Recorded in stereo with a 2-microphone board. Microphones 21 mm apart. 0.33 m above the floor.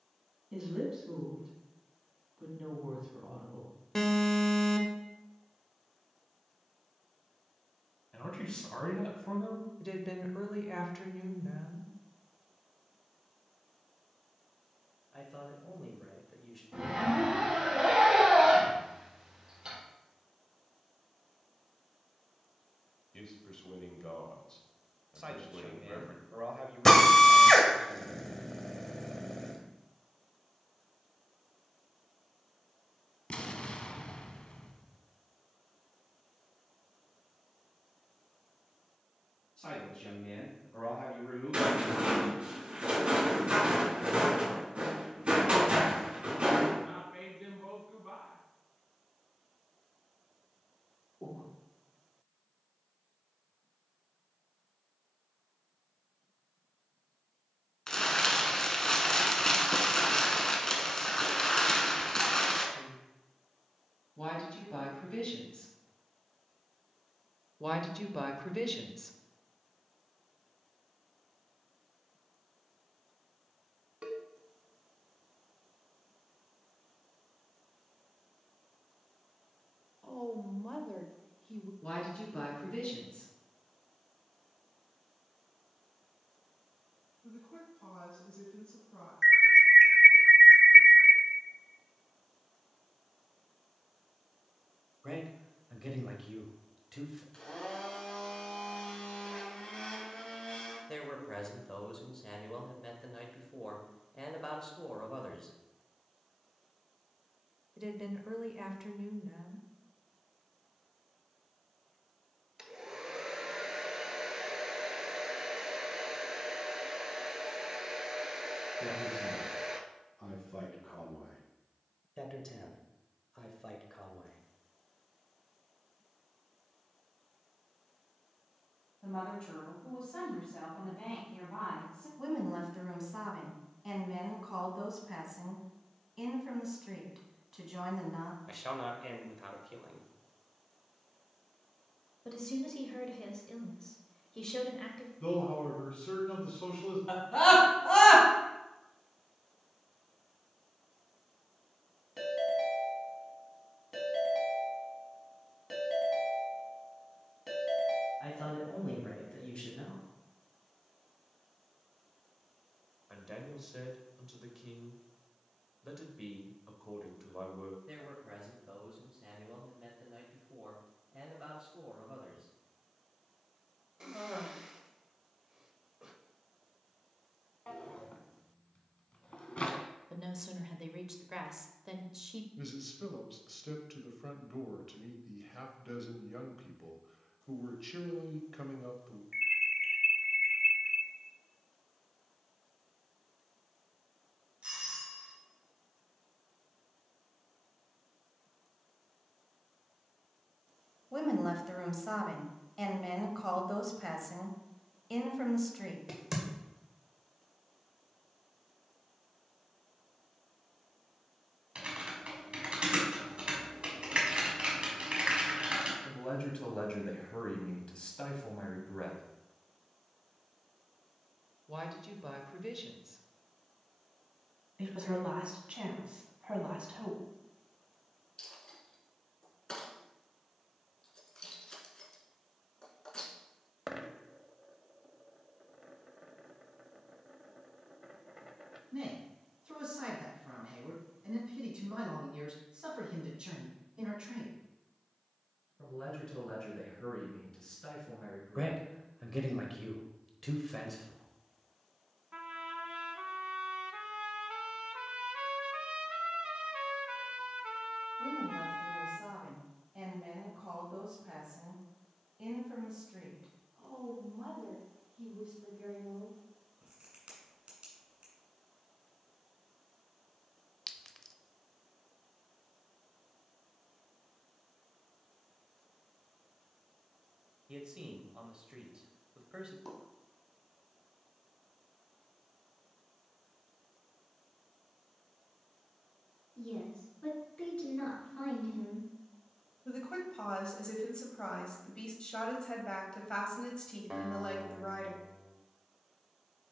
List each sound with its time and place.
0.5 s a woman speaking: 30° right (ahead or behind), 3 m
4.0 s an alarm: 20° left (ahead or behind), 0.7 m
8.1 s a man speaking: 45° left (ahead or behind), 1.8 m
9.8 s a woman speaking: 10° left (ahead or behind), 1.0 m
15.1 s a man speaking: 5° left (ahead or behind), 1.2 m
16.7 s a zipper: 40° right (ahead or behind), 4 m
23.1 s a man speaking: 30° left (ahead or behind), 1.3 m
25.1 s a man speaking: 40° right (ahead or behind), 1.2 m
26.9 s a drill: 20° left (ahead or behind), 1.3 m
33.3 s an explosion: 65° left (ahead or behind), 0.7 m
39.6 s a man speaking: 45° left (ahead or behind), 3 m
41.5 s a rattle: 65° right (ahead or behind), 4 m
46.9 s a woman speaking: 20° right (ahead or behind), 2 m
51.2 s breathing: 50° left (ahead or behind), 3 m
57.9 s crumpling: 35° left (ahead or behind), 1.1 m
62.8 s a man speaking: centre (ahead or behind), 1.9 m
64.2 s a woman speaking: 50° left (ahead or behind), 2.5 m
67.6 s a woman speaking: 10° left (ahead or behind), 0.8 m
74.0 s a cowbell: 65° right (ahead or behind), 1.0 m
80.0 s a woman speaking: 20° left (ahead or behind), 0.8 m
81.8 s a woman speaking: 65° left (ahead or behind), 3.5 m
87.2 s a woman speaking: 65° left (ahead or behind), 3.5 m
89.2 s an alarm: 15° right (ahead or behind), 1.1 m
95.0 s a man speaking: 15° right (ahead or behind), 1.3 m
97.3 s a blender: 50° left (ahead or behind), 2.5 m
100.9 s a man speaking: 25° left (ahead or behind), 1.3 m
107.8 s a woman speaking: 20° right (ahead or behind), 0.8 m
112.6 s a hair dryer: 25° right (ahead or behind), 0.8 m
118.8 s a man speaking: 55° left (ahead or behind), 2.5 m
122.2 s a man speaking: 30° left (ahead or behind), 1.2 m
129.0 s a woman speaking: 55° left (ahead or behind), 2 m
132.2 s a woman speaking: 15° right (ahead or behind), 2 m
138.5 s a man speaking: centre (ahead or behind), 1.0 m
142.2 s a woman speaking: 30° left (ahead or behind), 1.3 m
145.2 s a man speaking: 70° left (ahead or behind), 3 m
147.1 s a scream: 40° left (ahead or behind), 3 m
152.2 s a ringtone: centre (ahead or behind), 2 m
158.2 s a man speaking: 55° left (ahead or behind), 2.5 m
163.1 s a man speaking: 10° right (ahead or behind), 1.3 m
167.9 s a man speaking: 35° right (ahead or behind), 3.5 m
174.0 s a cough: 30° right (ahead or behind), 1.0 m
177.7 s a drawer: 70° left (ahead or behind), 1.1 m
180.1 s a woman speaking: 20° right (ahead or behind), 0.8 m
182.6 s a man speaking: centre (ahead or behind), 1.1 m
189.3 s an alarm: 20° right (ahead or behind), 1.2 m
194.6 s a doorbell: 60° right (ahead or behind), 3 m
201.1 s a woman speaking: 5° left (ahead or behind), 1.2 m
206.1 s a crack: 15° right (ahead or behind), 1.4 m
211.8 s typing on a keyboard: 60° right (ahead or behind), 1.6 m
216.0 s a man speaking: 55° left (ahead or behind), 1.7 m
221.7 s a woman speaking: 10° right (ahead or behind), 0.9 m
224.8 s a woman speaking: 65° right (ahead or behind), 1.9 m
228.4 s a dropped coin: 40° left (ahead or behind), 1.5 m
233.9 s a dropped coin: 15° right (ahead or behind), 0.6 m
238.9 s a man speaking: 45° right (ahead or behind), 3 m
245.8 s a man speaking: 40° left (ahead or behind), 3.5 m
248.6 s a man speaking: centre (ahead or behind), 1.0 m
252.3 s a trumpet: 65° right (ahead or behind), 0.6 m
258.2 s a woman speaking: 40° right (ahead or behind), 1.7 m
263.8 s a woman speaking: 70° right (ahead or behind), 3.5 m
266.8 s a crack: 60° right (ahead or behind), 2.5 m
270.9 s a clink: 25° left (ahead or behind), 0.5 m
277.7 s a man speaking: 40° right (ahead or behind), 1.1 m
279.9 s a pop: 15° left (ahead or behind), 1.9 m
286.6 s a woman speaking: 70° left (ahead or behind), 3.5 m
289.9 s a woman speaking: 45° left (ahead or behind), 1.7 m
294.1 s a guitar: 30° right (ahead or behind), 1.2 m